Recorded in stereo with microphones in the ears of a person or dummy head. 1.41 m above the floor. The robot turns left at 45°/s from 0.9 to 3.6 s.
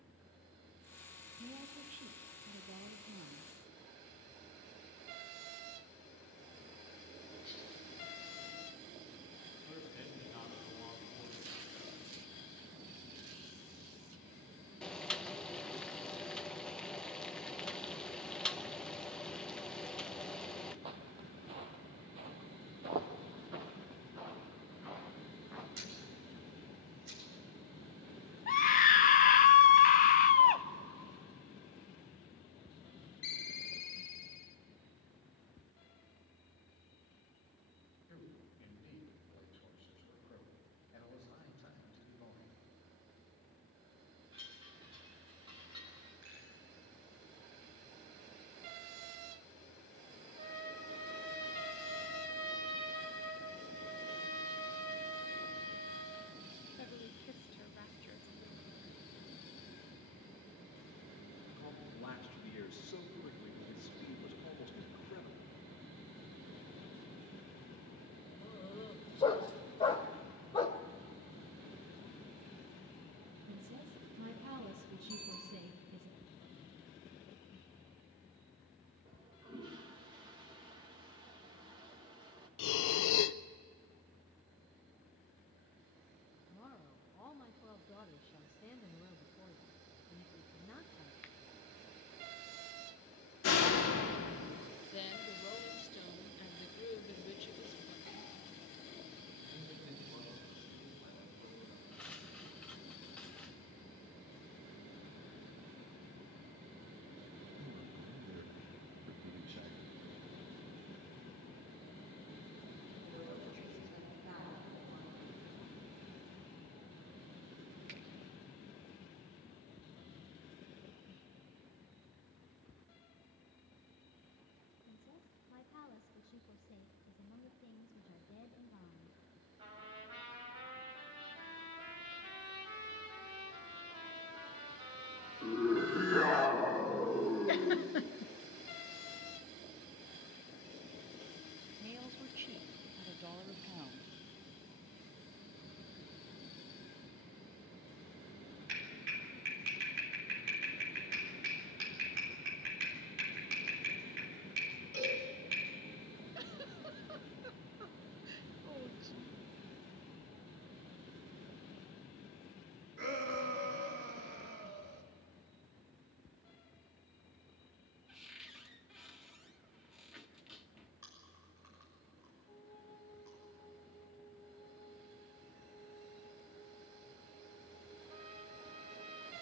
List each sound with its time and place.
1.4 s a woman speaking: 20° right, 1.2 m; by 3.5 s 115° right, 1.2 m
7.4 s dishes clattering: 25° right (ahead or behind), 9.5 m
9.7 s a man speaking: 10° left (ahead or behind), 7.5 m
11.2 s tearing paper: 85° right, 1.4 m
14.8 s boiling: 5° left (ahead or behind), 0.7 m
20.9 s footsteps: 35° right (ahead or behind), 1.8 m; by 25.7 s 5° right (ahead or behind), 3 m
25.8 s a camera shutter: 65° right (ahead or behind), 6.5 m
28.5 s a scream: 40° left (ahead or behind), 0.8 m
33.2 s a ringtone: 70° left (ahead or behind), 1.2 m
38.1 s a man speaking: 35° left (ahead or behind), 5.5 m
44.3 s a chime: 25° right (ahead or behind), 5.5 m
46.2 s a rattle: 85° right, 8.5 m
50.4 s a trumpet: 75° right (ahead or behind), 4.5 m
56.8 s a woman speaking: 45° left (ahead or behind), 0.7 m
61.6 s a man speaking: 75° left (ahead or behind), 2 m
68.4 s a dog barking: 25° left (ahead or behind), 2.5 m
73.5 s a woman speaking: 80° right, 2 m
75.1 s a bicycle bell: 25° left (ahead or behind), 4.5 m
79.0 s a toilet flushing: 25° right (ahead or behind), 2.5 m
82.6 s breathing: 75° left (ahead or behind), 0.7 m
86.5 s a woman speaking: 10° left (ahead or behind), 1.0 m
91.2 s a finger snap: 5° left (ahead or behind), 0.7 m
93.4 s a door slam: 70° left (ahead or behind), 2.5 m
94.8 s a woman speaking: 35° left (ahead or behind), 1.2 m
98.0 s a clink: 55° right (ahead or behind), 8 m
99.4 s a man speaking: 65° right (ahead or behind), 9 m
101.9 s cutlery clinking: 5° left (ahead or behind), 0.9 m
107.6 s a man speaking: 50° right (ahead or behind), 1.4 m
113.0 s a woman speaking: 55° right (ahead or behind), 9 m
117.9 s a finger snap: 65° right (ahead or behind), 3.5 m
124.9 s a woman speaking: 60° left (ahead or behind), 1.0 m
129.6 s a trumpet: 35° right (ahead or behind), 6 m
135.4 s a scream: centre (ahead or behind), 2.0 m
137.5 s a giggle: 65° left (ahead or behind), 0.8 m
141.8 s a woman speaking: 15° right (ahead or behind), 0.8 m
148.7 s a clap: 60° right (ahead or behind), 3.5 m
154.9 s a cowbell: 40° left (ahead or behind), 7 m
156.3 s a giggle: 25° right (ahead or behind), 0.6 m
163.0 s a shout: 65° right (ahead or behind), 4 m
168.1 s a cupboard door: centre (ahead or behind), 1.6 m
171.0 s chewing: 15° right (ahead or behind), 6.5 m
172.5 s a flute: 15° left (ahead or behind), 0.9 m
178.1 s a trumpet: 30° right (ahead or behind), 1.0 m